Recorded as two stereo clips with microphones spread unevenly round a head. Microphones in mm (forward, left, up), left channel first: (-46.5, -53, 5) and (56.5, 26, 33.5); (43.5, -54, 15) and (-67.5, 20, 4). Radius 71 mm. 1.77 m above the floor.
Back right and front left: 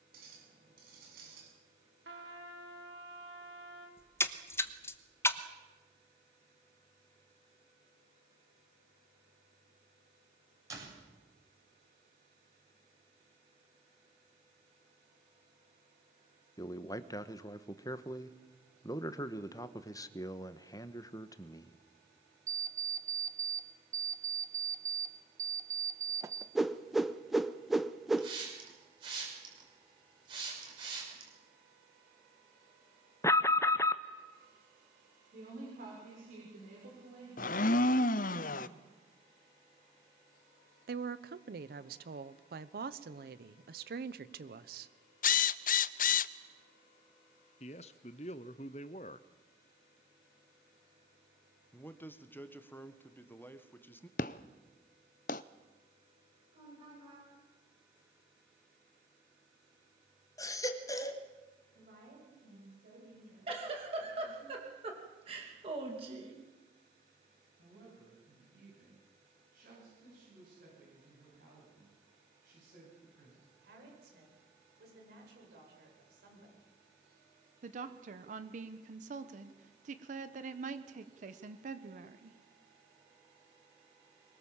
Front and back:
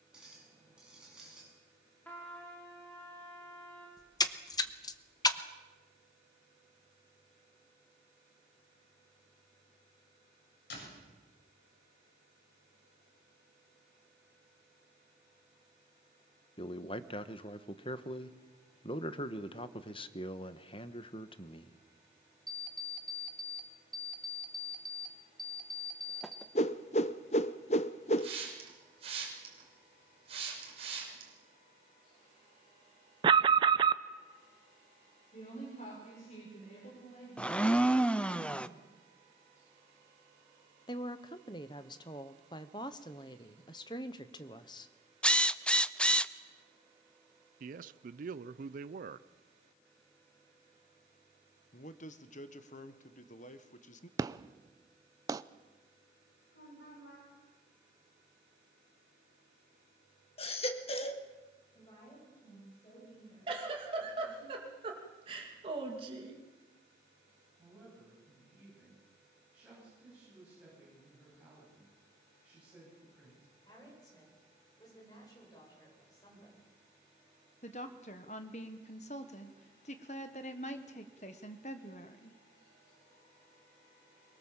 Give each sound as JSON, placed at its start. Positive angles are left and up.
{"t": 0.1, "sound": "a clink", "azimuth_deg": 60, "distance_m": 8.0}
{"t": 2.0, "sound": "a trumpet", "azimuth_deg": 45, "distance_m": 4.0}
{"t": 4.0, "sound": "a splash", "azimuth_deg": -65, "distance_m": 1.0}
{"t": 10.7, "sound": "a door slam", "azimuth_deg": -25, "distance_m": 8.0}
{"t": 16.6, "sound": "a man speaking", "azimuth_deg": -70, "distance_m": 1.1}
{"t": 22.5, "sound": "an alarm clock", "azimuth_deg": 50, "distance_m": 0.9}
{"t": 26.6, "sound": "a whoosh", "azimuth_deg": -40, "distance_m": 0.8}
{"t": 28.2, "sound": "a hiss", "azimuth_deg": 95, "distance_m": 6.0}
{"t": 33.2, "sound": "an alarm", "azimuth_deg": 140, "distance_m": 0.6}
{"t": 35.3, "sound": "a woman speaking", "azimuth_deg": 15, "distance_m": 6.0}
{"t": 37.4, "sound": "a blender", "azimuth_deg": -115, "distance_m": 0.7}
{"t": 40.9, "sound": "a woman speaking", "azimuth_deg": 30, "distance_m": 1.0}
{"t": 45.2, "sound": "a drill", "azimuth_deg": -115, "distance_m": 0.6}
{"t": 47.6, "sound": "a man speaking", "azimuth_deg": 165, "distance_m": 0.7}
{"t": 51.7, "sound": "a man speaking", "azimuth_deg": -65, "distance_m": 1.6}
{"t": 54.2, "sound": "an explosion", "azimuth_deg": -155, "distance_m": 0.6}
{"t": 56.5, "sound": "a woman speaking", "azimuth_deg": -10, "distance_m": 8.0}
{"t": 60.4, "sound": "a baby crying", "azimuth_deg": -70, "distance_m": 1.8}
{"t": 61.7, "sound": "a woman speaking", "azimuth_deg": 30, "distance_m": 9.0}
{"t": 63.5, "sound": "a giggle", "azimuth_deg": 90, "distance_m": 3.0}
{"t": 67.6, "sound": "a woman speaking", "azimuth_deg": 65, "distance_m": 9.5}
{"t": 73.6, "sound": "a woman speaking", "azimuth_deg": 35, "distance_m": 9.0}
{"t": 77.6, "sound": "a woman speaking", "azimuth_deg": 10, "distance_m": 1.2}